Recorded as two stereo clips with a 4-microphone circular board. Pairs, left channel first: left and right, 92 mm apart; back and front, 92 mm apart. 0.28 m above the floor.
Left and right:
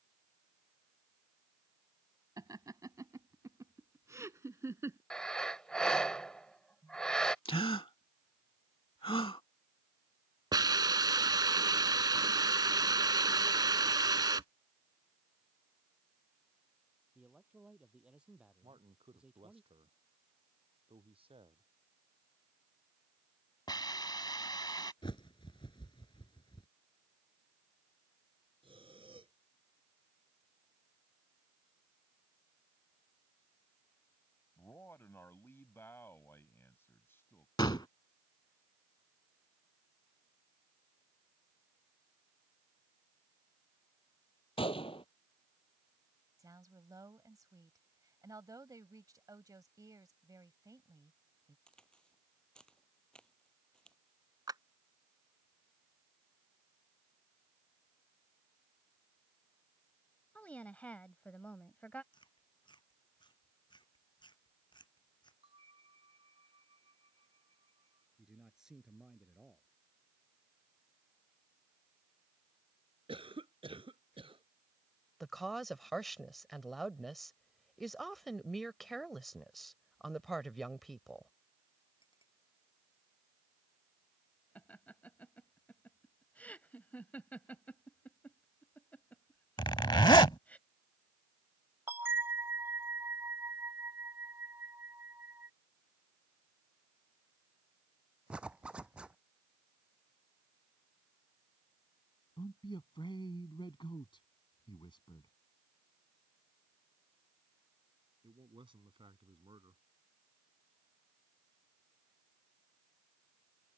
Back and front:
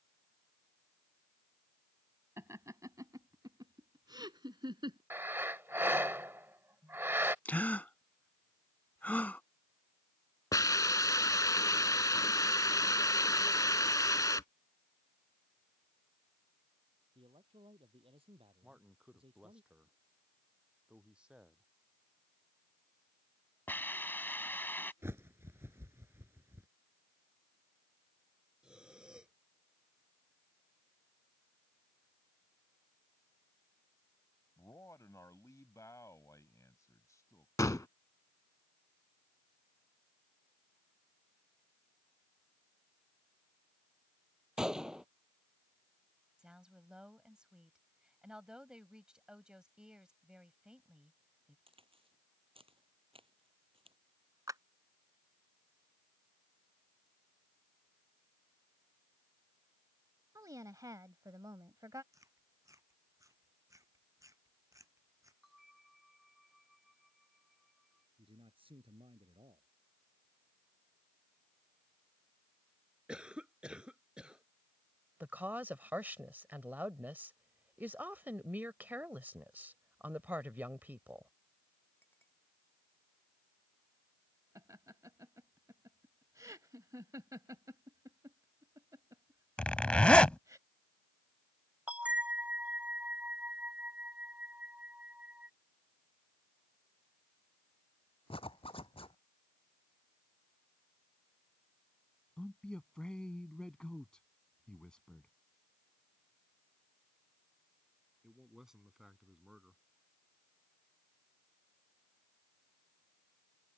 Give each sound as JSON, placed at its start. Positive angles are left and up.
{"t": 2.4, "sound": "laughter", "azimuth_deg": -55}
{"t": 5.1, "sound": "breathing", "azimuth_deg": 20}
{"t": 7.5, "sound": "a gasp", "azimuth_deg": 110}
{"t": 10.5, "sound": "a hiss", "azimuth_deg": -130}
{"t": 17.1, "sound": "a man speaking", "azimuth_deg": -10}
{"t": 18.6, "sound": "a man speaking", "azimuth_deg": -80}
{"t": 23.7, "sound": "a hiss", "azimuth_deg": 115}
{"t": 25.0, "sound": "a bird", "azimuth_deg": 65}
{"t": 28.6, "sound": "breathing", "azimuth_deg": -80}
{"t": 34.6, "sound": "a man speaking", "azimuth_deg": 145}
{"t": 37.6, "sound": "a gunshot", "azimuth_deg": 130}
{"t": 44.6, "sound": "a gunshot", "azimuth_deg": 85}
{"t": 46.4, "sound": "a woman speaking", "azimuth_deg": -75}
{"t": 51.7, "sound": "a crack", "azimuth_deg": 10}
{"t": 54.5, "sound": "a clap", "azimuth_deg": -50}
{"t": 60.4, "sound": "a woman speaking", "azimuth_deg": 25}
{"t": 62.1, "sound": "chewing", "azimuth_deg": 55}
{"t": 65.4, "sound": "a bell", "azimuth_deg": -90}
{"t": 68.2, "sound": "a man speaking", "azimuth_deg": -5}
{"t": 73.1, "sound": "a cough", "azimuth_deg": -80}
{"t": 75.2, "sound": "a woman speaking", "azimuth_deg": 5}
{"t": 82.0, "sound": "a clink", "azimuth_deg": 110}
{"t": 84.5, "sound": "laughter", "azimuth_deg": 25}
{"t": 89.6, "sound": "a zipper", "azimuth_deg": 105}
{"t": 91.9, "sound": "a bell", "azimuth_deg": -60}
{"t": 98.3, "sound": "a zipper", "azimuth_deg": -170}
{"t": 102.4, "sound": "a man speaking", "azimuth_deg": 100}
{"t": 108.2, "sound": "a man speaking", "azimuth_deg": -85}